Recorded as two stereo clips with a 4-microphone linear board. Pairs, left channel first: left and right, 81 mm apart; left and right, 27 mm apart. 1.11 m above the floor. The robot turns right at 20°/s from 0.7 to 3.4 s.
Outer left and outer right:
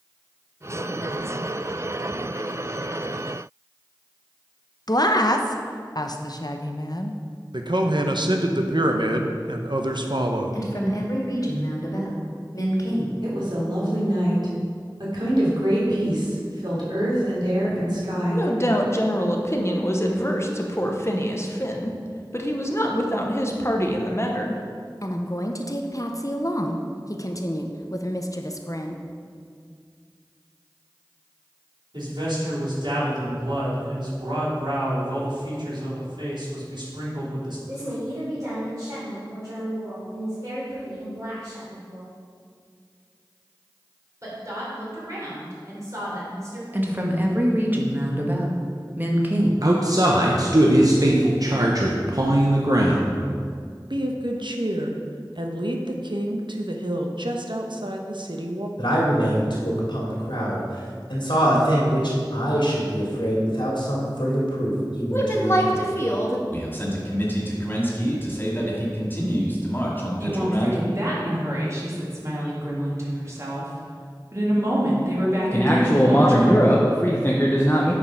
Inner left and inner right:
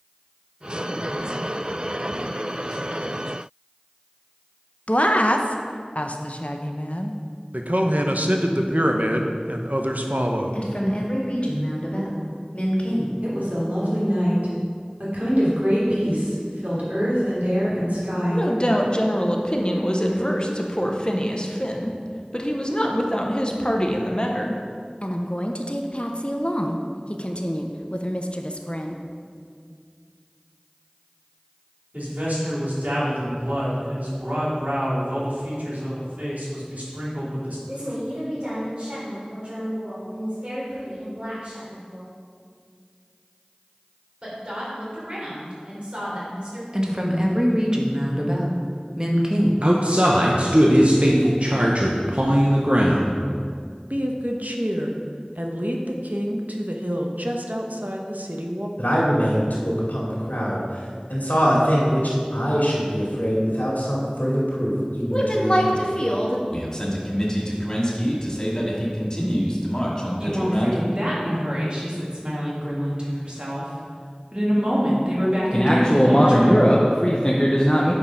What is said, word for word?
Glass? asked the Shaggy Man. The Kohen ascended the pyramid, and others followed. And from every region round about, men came. It was a lovely night. A kind of great peace filled earth and air and sky. No doubt general opinion was adverse to poor Phineas Finn, but he was not without his party in the matter. And I'm going to take Patsy along, he continued with a mischievous grin. His vesture was dabbled in blood, and his broad brow with all the features of the face was besprinkled with this. This may either be done in Shetland or German wool, and is very pretty in black Shetland wool. But Dot looked around and saw that Mister And from every region round about, men came. Outside stood his faithful charger, pawing the ground. Be of good cheer, and lead the king to the hill just outside the city wall. But I remained to look upon the crowd, and saw a thing which I should be afraid without some further proof. Women like the field. We have sent a committee to Kerensky to say that if he continues to march on Petrograd. That in a hurry, she said, smiling grimly to herself. But in a moment they were back in, in actual modern Europe. Free finger does not mean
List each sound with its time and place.
4.9 s a woman speaking: 55° left (ahead or behind), 0.6 m
7.5 s a man speaking: 70° right (ahead or behind), 0.8 m
10.5 s a woman speaking: 50° left (ahead or behind), 1.6 m
13.2 s a woman speaking: 70° right (ahead or behind), 2.5 m
18.3 s a woman speaking: 35° left (ahead or behind), 0.9 m
25.0 s a woman speaking: 45° left (ahead or behind), 0.6 m
31.9 s a man speaking: 80° right, 3.5 m
37.7 s a woman speaking: 45° right (ahead or behind), 3.5 m
44.2 s a woman speaking: 40° right (ahead or behind), 3 m
46.7 s a woman speaking: 25° right (ahead or behind), 1.2 m
49.6 s a man speaking: 50° right (ahead or behind), 0.8 m
53.9 s a woman speaking: 75° right (ahead or behind), 0.8 m
58.8 s a man speaking: 80° left, 2.5 m
65.1 s a woman speaking: 35° left (ahead or behind), 1.3 m
66.5 s a man speaking: 25° left (ahead or behind), 2.0 m
70.2 s a woman speaking: 40° right (ahead or behind), 2 m
75.5 s a man speaking: 30° left (ahead or behind), 0.7 m